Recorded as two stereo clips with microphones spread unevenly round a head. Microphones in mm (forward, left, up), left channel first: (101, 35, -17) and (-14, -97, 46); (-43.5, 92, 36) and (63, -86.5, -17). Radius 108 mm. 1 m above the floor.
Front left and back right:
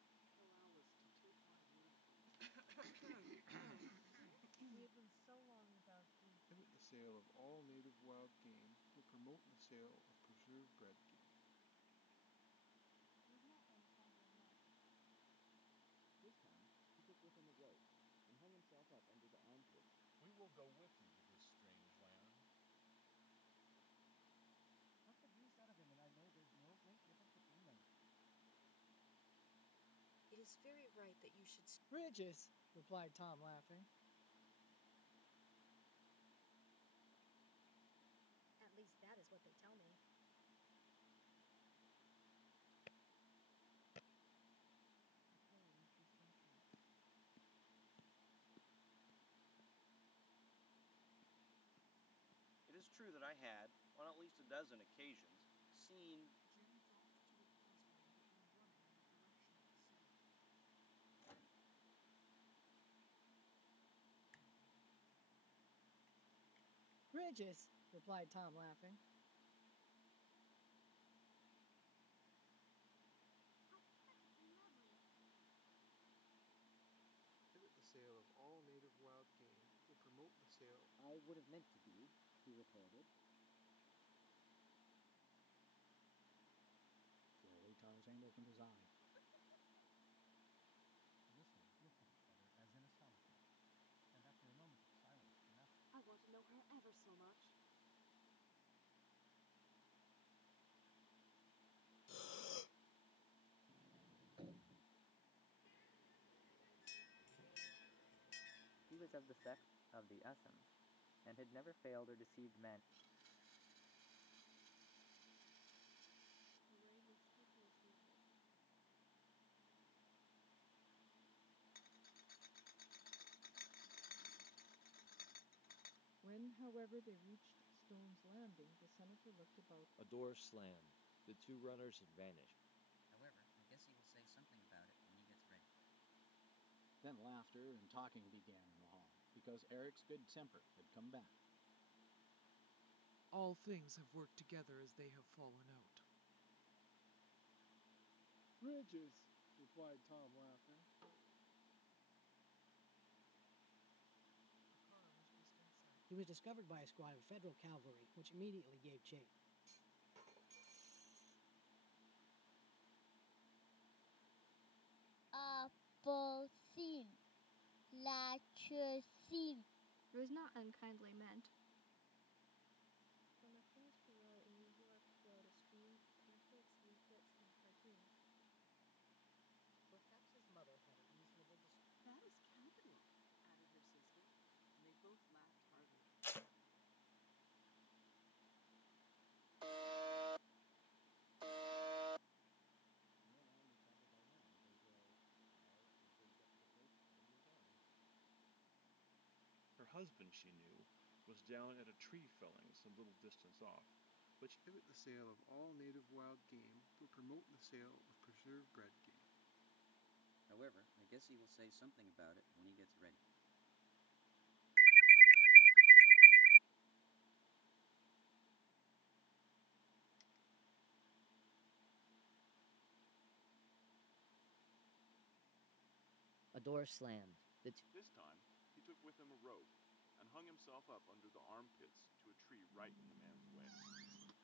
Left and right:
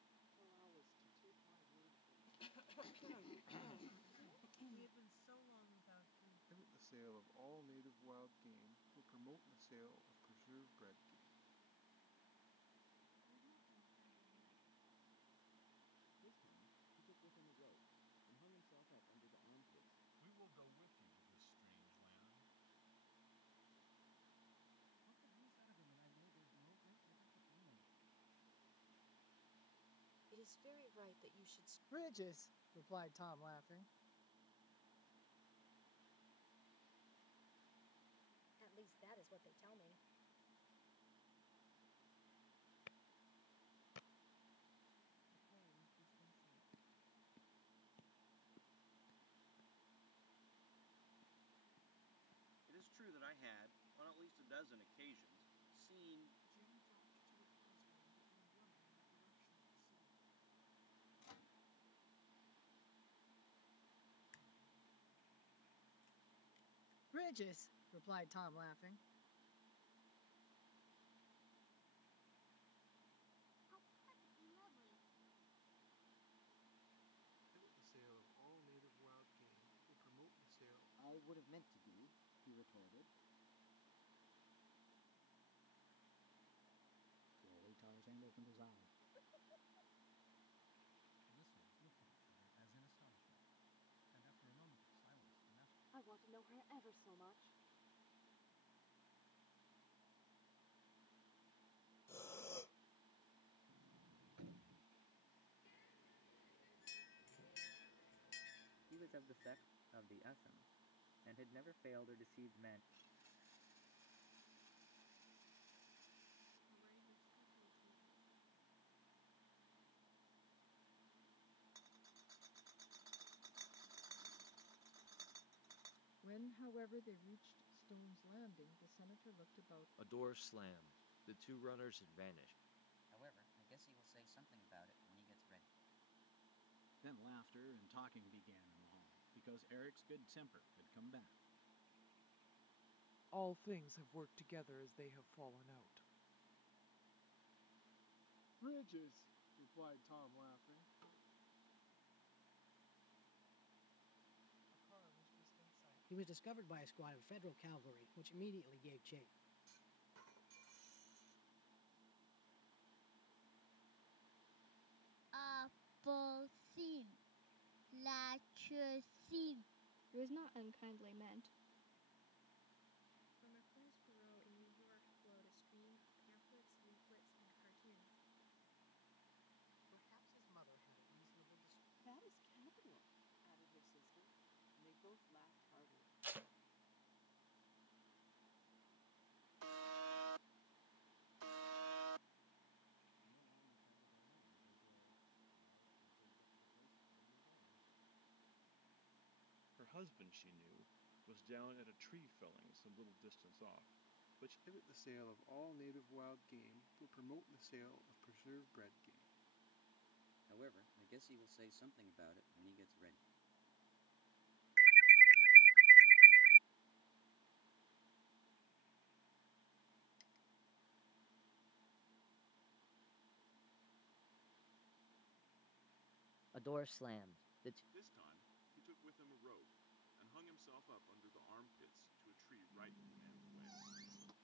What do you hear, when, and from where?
0.3 s a woman speaking: 130° right
2.3 s throat clearing: 165° right
4.7 s a woman speaking: 155° left
6.5 s a man speaking: 10° left
13.2 s a woman speaking: 15° right
16.2 s a man speaking: 155° left
20.2 s a man speaking: 65° right
25.1 s a man speaking: 25° right
30.3 s a woman speaking: 10° left
31.9 s a man speaking: 40° left
38.6 s a woman speaking: 170° right
42.9 s a clap: 110° left
45.3 s a woman speaking: straight behind
46.7 s footsteps: 10° right; by 53.5 s 110° left
52.7 s a man speaking: 40° right
56.4 s a woman speaking: 110° right
61.2 s a microwave: 125° left
64.3 s a crack: 140° left
67.1 s a man speaking: 165° left
73.7 s a woman speaking: 35° left
77.5 s a man speaking: 60° right
81.0 s a man speaking: 125° left
87.4 s a man speaking: 95° right
89.0 s a giggle: 50° left
91.3 s a man speaking: 150° left
95.9 s a woman speaking: 155° right
102.1 s breathing: 40° left
103.7 s a sliding door: 70° right
105.7 s a bell: 85° left
108.9 s a man speaking: 20° right
112.9 s a blender: 140° right
116.7 s a woman speaking: 75° right
121.8 s a rattle: 15° left
126.2 s a woman speaking: 165° left
130.0 s a man speaking: 90° left
133.1 s a man speaking: 30° left
137.0 s a man speaking: 60° right
143.3 s a woman speaking: 150° right
148.6 s a man speaking: 100° left
151.0 s a snare drum: 65° right
154.7 s a woman speaking: 140° right
156.1 s a man speaking: 165° left
159.7 s a clunk: 80° right
165.3 s singing: 20° right
170.1 s a woman speaking: 115° right
173.4 s a woman speaking: 165° left
179.9 s a man speaking: 120° left
182.0 s a woman speaking: 60° left
186.2 s tape being pulled: straight ahead
189.6 s a buzzer: 65° right
193.2 s a man speaking: 110° left
199.8 s a man speaking: 85° right
204.7 s a man speaking: 70° left
210.5 s a man speaking: 105° right
214.8 s an alarm: 80° right
220.2 s a dropped coin: 95° left
226.5 s a man speaking: 120° right
227.9 s a man speaking: 30° right
232.7 s a squeak: 135° right